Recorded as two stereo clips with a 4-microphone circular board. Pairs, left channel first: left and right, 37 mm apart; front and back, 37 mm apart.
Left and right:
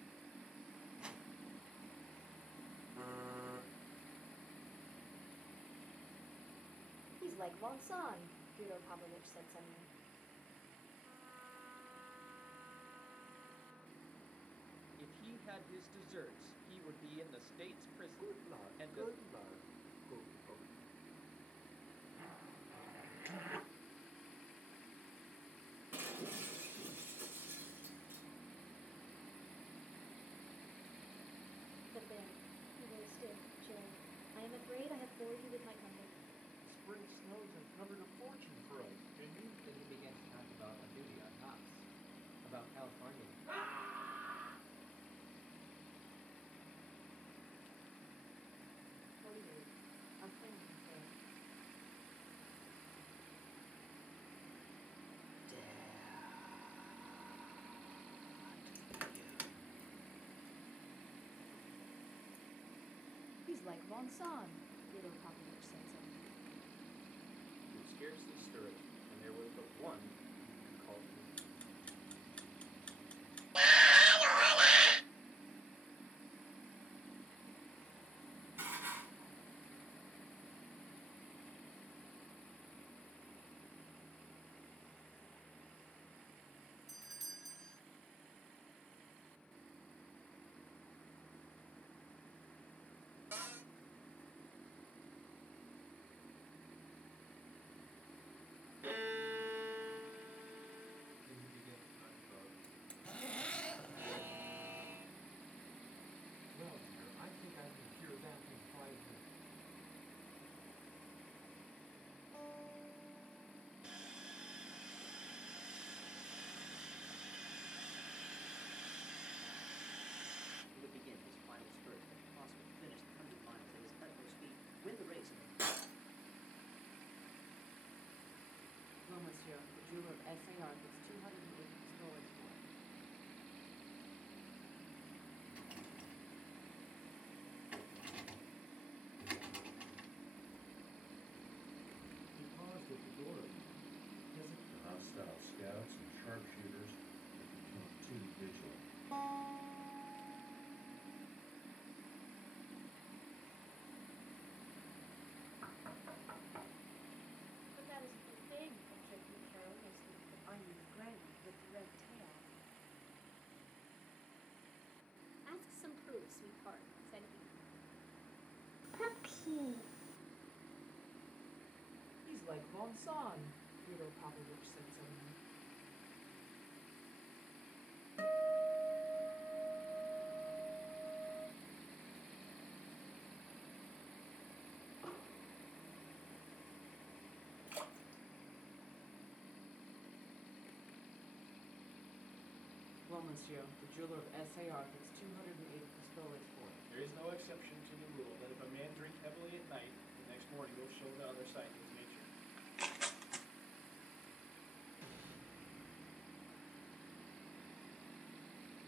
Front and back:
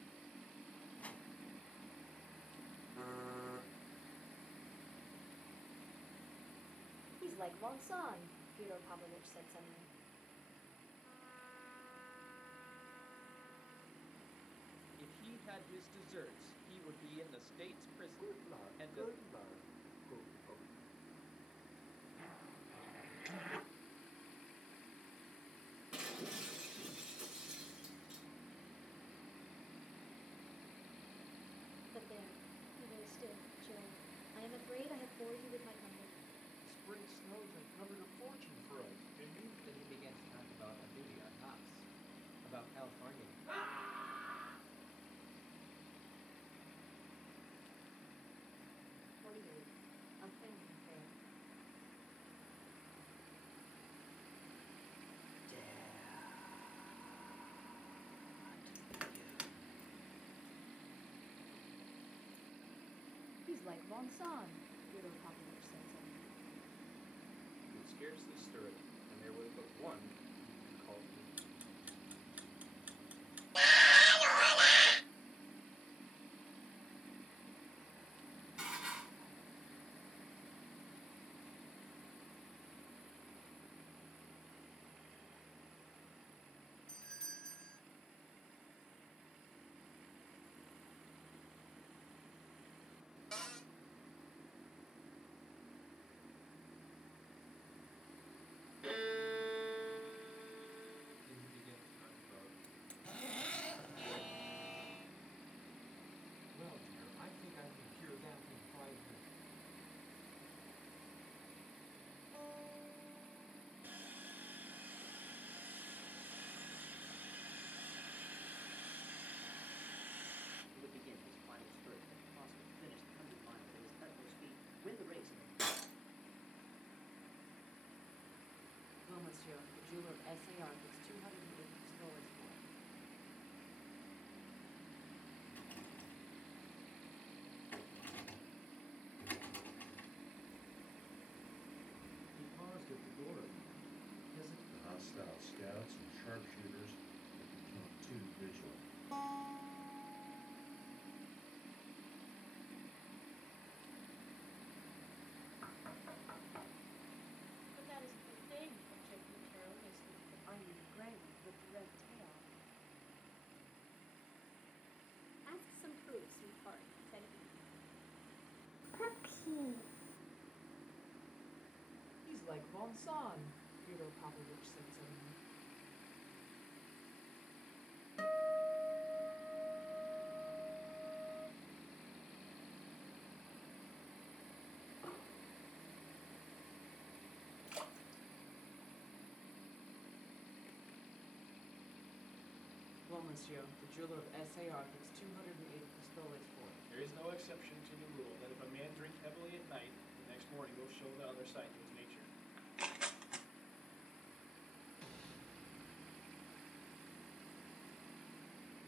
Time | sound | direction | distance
1.0 | a whoosh | 35° right | 0.6 m
3.0 | typing on a keyboard | 75° right | 3.5 m
7.2 | a woman speaking | 130° right | 1.9 m
11.0 | a trumpet | 70° right | 4 m
15.0 | a woman speaking | 125° right | 0.7 m
18.2 | a man speaking | 45° right | 1.4 m
22.2 | a zipper | 110° right | 5 m
25.9 | breaking glass | 105° right | 4 m
31.9 | a woman speaking | 70° right | 1.6 m
36.6 | a man speaking | 90° right | 2 m
39.6 | a man speaking | 95° right | 1.7 m
43.5 | a scream | 120° right | 3 m
49.2 | a woman speaking | 110° right | 2.5 m
55.5 | whispering | 50° right | 2.5 m
58.8 | crushing | 120° right | 1.3 m
63.5 | a woman speaking | 160° left | 0.7 m
67.7 | a man speaking | 125° right | 1.7 m
71.4 | ticking | 140° left | 1.5 m
73.5 | a shout | 85° right | 0.6 m
78.6 | dishes clattering | 110° right | 4 m
86.9 | a doorbell | 5° right | 1.1 m
93.3 | a cupboard door | 70° right | 1.1 m
98.8 | a violin | 110° right | 1.5 m
101.2 | a man speaking | 90° right | 6 m
102.6 | a zipper | 45° left | 1.0 m
104.0 | a buzzer | 95° right | 1.8 m
106.5 | a man speaking | 75° right | 4 m
112.3 | a guitar | 140° left | 1.0 m
113.8 | sawing | 155° right | 1.2 m
120.7 | a man speaking | 175° left | 1.2 m
125.6 | breaking glass | 80° right | 1.6 m
129.1 | a woman speaking | 105° right | 1.4 m
135.5 | a rattle | 35° right | 1.7 m
140.2 | footsteps | 105° right | 3.5 m
142.4 | a man speaking | 105° right | 5 m
144.7 | a man speaking | 80° right | 6 m
149.1 | a guitar | 90° right | 1.3 m
155.6 | knocking | 90° right | 2.5 m
157.8 | a woman speaking | 95° right | 3 m
160.5 | a woman speaking | 35° right | 1.0 m
165.4 | a woman speaking | 20° right | 1.5 m
168.8 | a child speaking | 15° right | 0.9 m
172.3 | a woman speaking | 60° right | 1.9 m
178.2 | a guitar | 90° right | 3 m
185.0 | an explosion | 10° left | 1.3 m
187.7 | a splash | 115° right | 2.0 m
193.1 | a woman speaking | 80° right | 2.0 m
196.9 | a man speaking | 105° right | 2.5 m
202.6 | tearing paper | 165° right | 0.8 m
205.0 | an explosion | 70° right | 2.5 m